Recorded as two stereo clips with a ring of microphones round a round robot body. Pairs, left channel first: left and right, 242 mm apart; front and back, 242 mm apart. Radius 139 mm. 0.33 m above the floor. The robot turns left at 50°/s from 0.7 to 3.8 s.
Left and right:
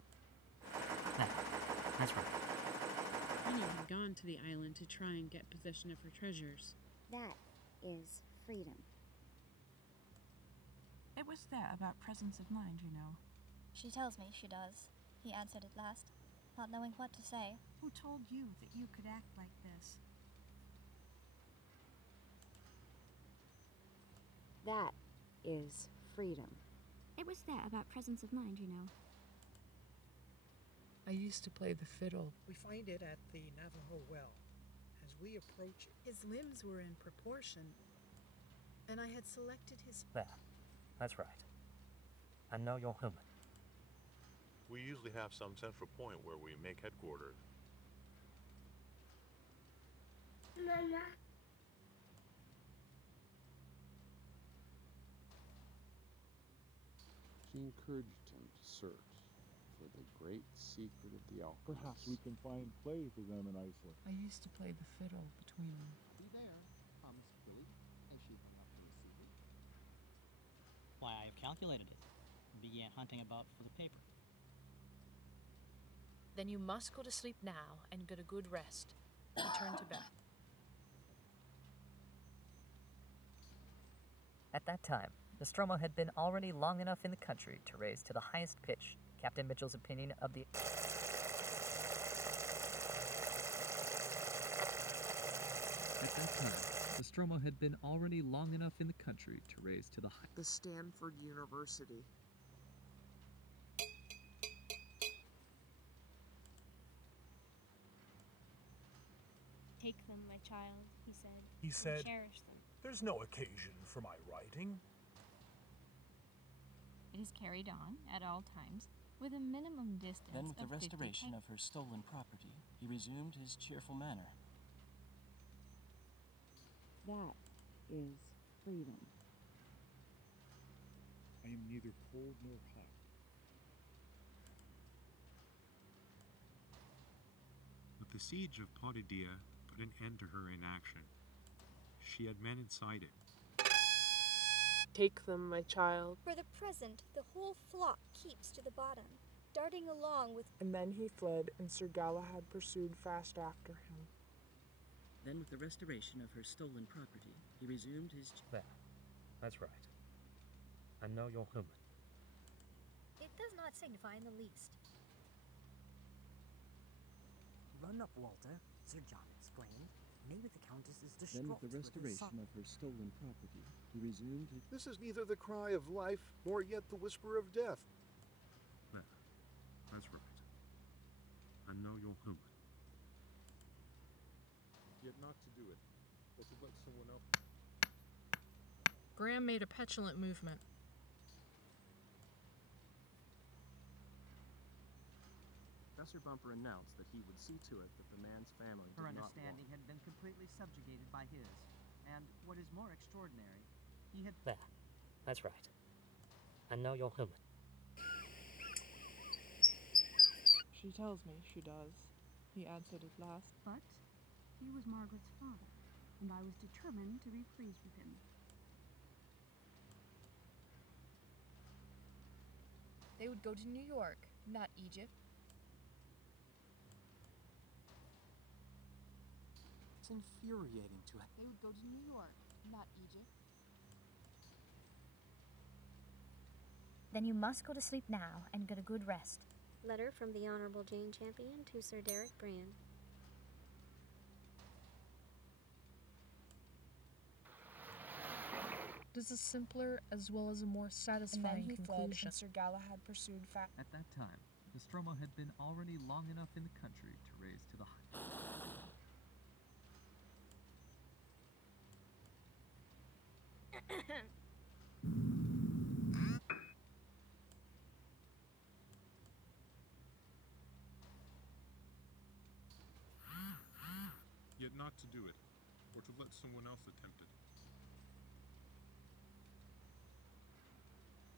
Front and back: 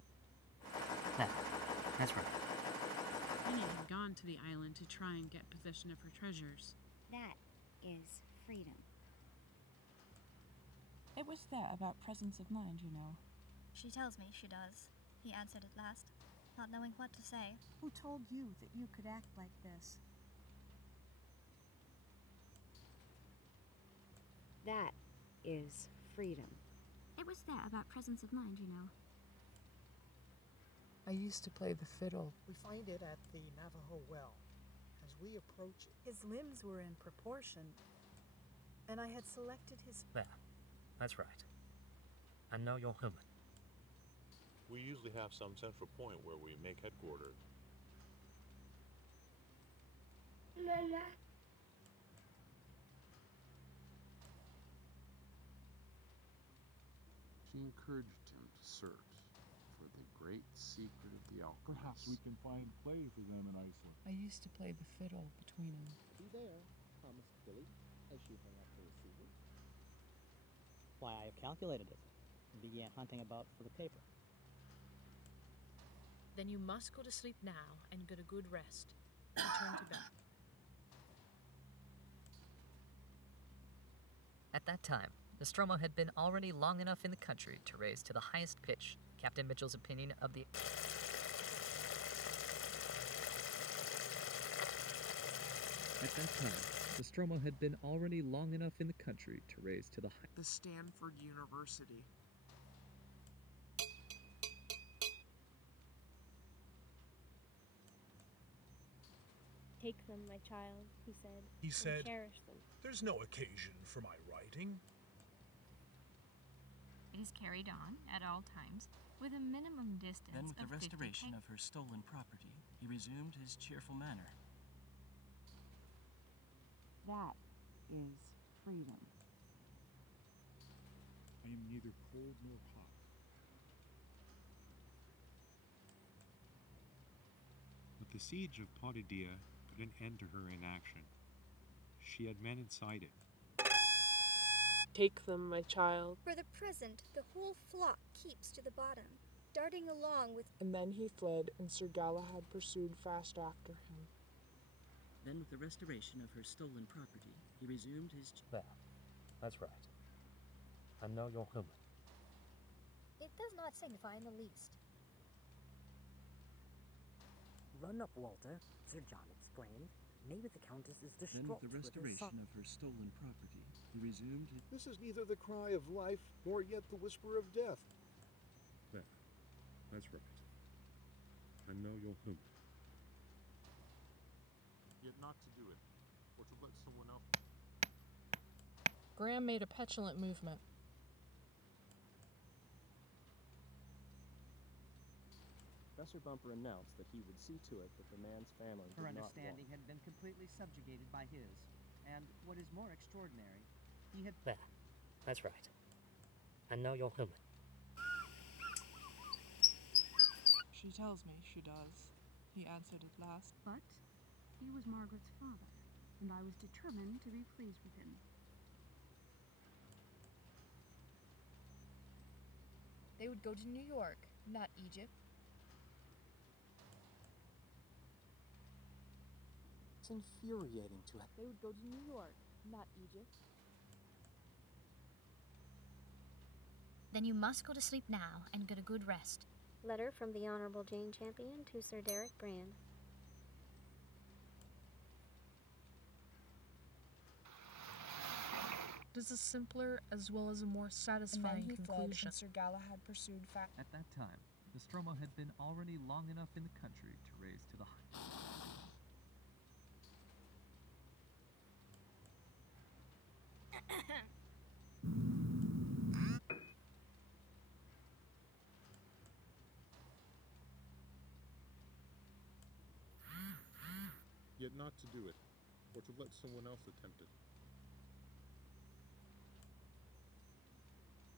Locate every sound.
1.2 s a man speaking: 90° right; by 2.3 s 150° right
3.5 s a woman speaking: 50° left; by 6.8 s 35° left
7.1 s a woman speaking: 15° left
11.2 s a woman speaking: 115° right
13.8 s a woman speaking: 20° right
17.8 s a woman speaking: 105° right
24.6 s a woman speaking: 30° left
27.2 s a woman speaking: 30° right
31.1 s a woman speaking: 70° right
32.5 s a man speaking: 70° left
36.0 s a woman speaking: 105° left
40.1 s a man speaking: 170° right
44.7 s a man speaking: 175° left
50.6 s a child speaking: 125° left
57.5 s a man speaking: 160° right
61.7 s a man speaking: 175° left
64.0 s a woman speaking: 130° right
66.1 s a man speaking: 115° left
71.0 s a man speaking: 100° left
76.3 s a woman speaking: straight ahead
79.4 s a cough: 160° left
84.5 s a man speaking: 170° left
90.5 s boiling: 15° right
96.0 s a man speaking: 120° left
100.4 s a woman speaking: 15° left
103.8 s a bell: 150° right
109.8 s a woman speaking: 85° left
111.6 s a man speaking: 165° left
117.1 s a woman speaking: 160° right
120.3 s a man speaking: 20° left
127.0 s a woman speaking: 155° left
131.4 s a man speaking: 40° left
138.0 s a man speaking: 60° left
143.6 s a violin: 100° right
144.9 s a woman speaking: 140° right
146.3 s a woman speaking: 145° right
150.6 s a woman speaking: 155° right
155.2 s a man speaking: 50° left
158.5 s a man speaking: 65° right
163.2 s a woman speaking: 70° right
167.7 s a man speaking: 85° right
171.3 s a man speaking: 165° right
174.7 s a man speaking: 5° right
178.9 s a man speaking: 120° left
185.0 s a man speaking: 145° left
187.3 s hammering: 115° left
189.2 s a woman speaking: 110° left
196.0 s a man speaking: 70° left
199.0 s a man speaking: 130° right
204.4 s a man speaking: 140° right
208.0 s a bird: 35° left
210.7 s a woman speaking: 175° right
213.7 s a woman speaking: 140° right
223.2 s a woman speaking: 45° right
230.0 s a man speaking: 75° right
231.4 s a woman speaking: 85° left
237.1 s a woman speaking: 170° left
239.8 s a woman speaking: 80° right
242.1 s a bell: 105° right
247.4 s a whoosh: 175° right
249.1 s a woman speaking: 140° left
251.3 s a woman speaking: 45° right
253.8 s a man speaking: 135° left
258.1 s an explosion: 10° left
263.7 s throat clearing: 175° left
265.0 s a phone buzzing: 135° left
266.5 s a piano: 70° left
273.1 s a phone buzzing: 130° left
274.6 s a man speaking: 105° left